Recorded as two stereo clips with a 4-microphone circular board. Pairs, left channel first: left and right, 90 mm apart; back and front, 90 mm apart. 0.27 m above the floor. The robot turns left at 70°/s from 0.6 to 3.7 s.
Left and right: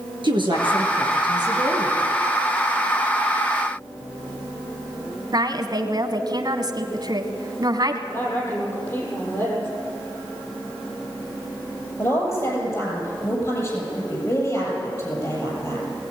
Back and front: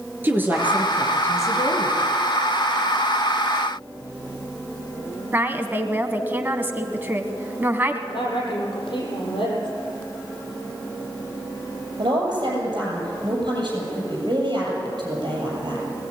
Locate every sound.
0.2 s a woman speaking: 70° right, 4.5 m; by 2.0 s 165° right, 4.5 m
5.3 s a woman speaking: 65° right, 1.8 m
8.1 s a woman speaking: 150° left, 8 m
12.0 s a woman speaking: 35° left, 7.5 m